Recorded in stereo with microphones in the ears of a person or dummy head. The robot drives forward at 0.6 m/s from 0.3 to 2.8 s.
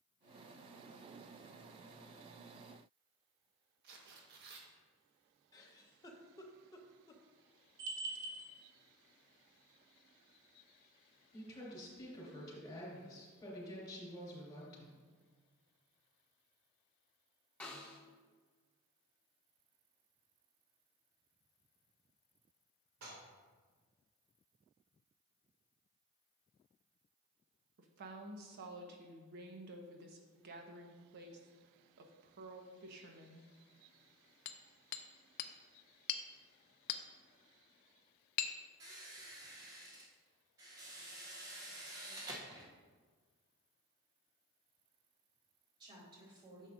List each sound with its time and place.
3.8 s tearing paper: 60° right (ahead or behind), 1.2 m
5.5 s a giggle: 20° left (ahead or behind), 0.9 m
7.8 s a bell: 65° right (ahead or behind), 1.3 m
11.3 s a woman speaking: 20° left (ahead or behind), 3.5 m
17.6 s a snare drum: 5° left (ahead or behind), 1.2 m
23.0 s dishes clattering: 75° right (ahead or behind), 3 m
27.8 s a woman speaking: 50° right (ahead or behind), 1.0 m
34.5 s hammering: 50° left (ahead or behind), 0.5 m
38.8 s a squeak: 15° right (ahead or behind), 0.7 m
45.8 s a woman speaking: 25° right (ahead or behind), 3.5 m